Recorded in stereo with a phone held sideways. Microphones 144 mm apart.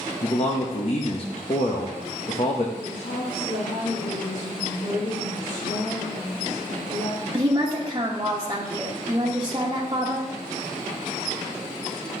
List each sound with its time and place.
0.2 s a man speaking: 45° left (ahead or behind), 1.0 m
2.8 s a woman speaking: 80° left, 3.5 m
7.3 s a woman speaking: 25° right (ahead or behind), 1.2 m